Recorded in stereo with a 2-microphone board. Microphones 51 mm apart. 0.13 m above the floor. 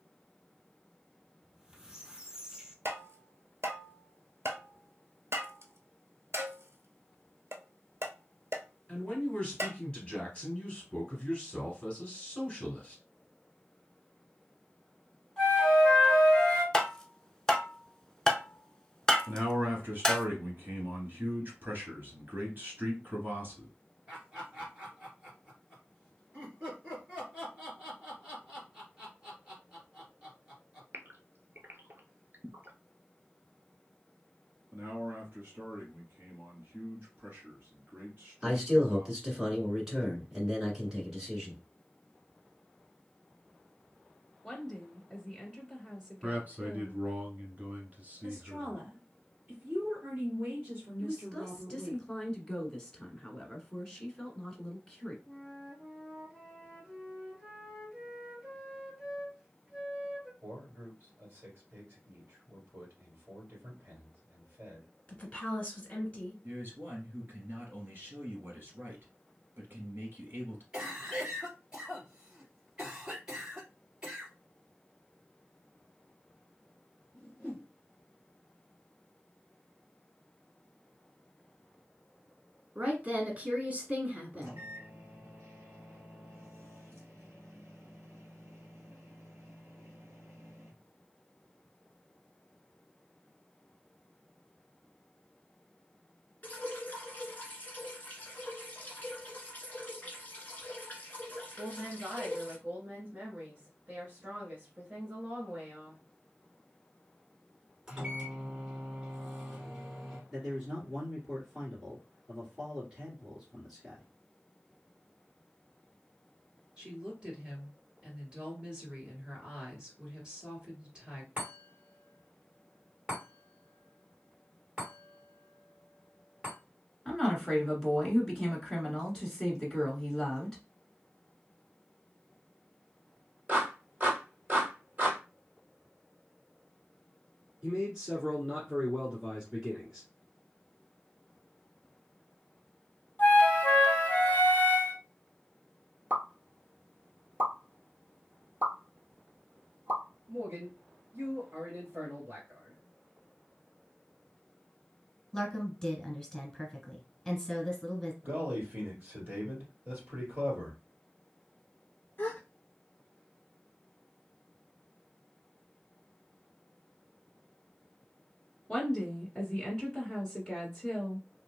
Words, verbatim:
And when you were speaking to Jackson, you spoke of yourself as a socialist. An hour after starting, we came on huge pressures and great street crevasses. An hour after starting, we came on huge pressures and great street I still hope that Stefani will return, and then I can take a decision. One day, as he entered the house again... Perhaps I did wrong in going to see Estrella. her. If you were earning wages from Mister Robert... He was thus disinclined to go this time, however, for she felt not a little curious. Four groups of six pigs each were put in four different pens and fed. But the palace was empty. There is one who can not only show you what is right, but can make you able to... Right then, a curious thing happened. Old men's eyes are like old men's memories. They are strongest for things a long way off. That there is not one report findable of a fall of tadpoles from the sky. She looked at him, and the dull misery in her eyes would have softened a tiger. I'm not afraid of a boy who became a criminal to save the girl he loved. He made several not very well-devised beginnings. Morgan, you are an infernal blackguard. Larkham did understand perfectly, and so this little bit... Golly, Phoenix, said David. That's pretty clever. One day, as he entered the house at Gad's Hill,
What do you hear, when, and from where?
1.4 s a squeak: 10° right (ahead or behind), 0.8 m
2.9 s tapping: 65° right (ahead or behind), 0.7 m
8.9 s a man speaking: 20° left (ahead or behind), 1.9 m
15.4 s a flute: 10° left (ahead or behind), 1.4 m
16.7 s tapping: 15° left (ahead or behind), 0.5 m
19.3 s a man speaking: 40° right (ahead or behind), 1.8 m
24.1 s laughter: 25° right (ahead or behind), 2.5 m
30.9 s a gasp: 50° right (ahead or behind), 0.6 m
34.7 s a man speaking: 40° right (ahead or behind), 2.5 m
38.4 s a man speaking: 10° right (ahead or behind), 1.5 m
44.4 s a woman speaking: 5° left (ahead or behind), 1.5 m
46.2 s a man speaking: 35° right (ahead or behind), 1.4 m
48.2 s a woman speaking: 20° right (ahead or behind), 2.5 m
51.0 s a woman speaking: 10° left (ahead or behind), 1.1 m
55.3 s a flute: 10° right (ahead or behind), 1.0 m
60.4 s a man speaking: 40° right (ahead or behind), 2.5 m
65.1 s a woman speaking: 20° left (ahead or behind), 1.2 m
66.4 s a man speaking: 45° right (ahead or behind), 2 m
70.7 s a cough: 15° right (ahead or behind), 1.9 m
77.1 s a whoosh: 15° right (ahead or behind), 1.9 m
82.8 s a woman speaking: 30° right (ahead or behind), 1.2 m
84.4 s a microwave: 55° right (ahead or behind), 2 m
96.4 s dripping: 30° left (ahead or behind), 1.6 m
101.6 s a woman speaking: 35° right (ahead or behind), 1.4 m
107.9 s a microwave: 15° right (ahead or behind), 1.9 m
110.3 s a man speaking: 20° right (ahead or behind), 1.9 m
116.8 s a woman speaking: 20° right (ahead or behind), 2.5 m
121.4 s a chime: 25° right (ahead or behind), 3 m
127.0 s a woman speaking: 5° left (ahead or behind), 1.6 m
133.5 s a clap: 35° right (ahead or behind), 2.5 m
137.6 s a man speaking: 10° right (ahead or behind), 1.7 m
143.2 s a flute: 35° left (ahead or behind), 0.6 m
146.1 s a pop: 40° right (ahead or behind), 1.0 m
150.3 s a man speaking: 45° right (ahead or behind), 1.5 m
155.3 s a woman speaking: 10° left (ahead or behind), 1.2 m
158.2 s a man speaking: 40° right (ahead or behind), 2.5 m
162.2 s a gasp: 35° left (ahead or behind), 0.7 m
168.7 s a woman speaking: 5° left (ahead or behind), 1.8 m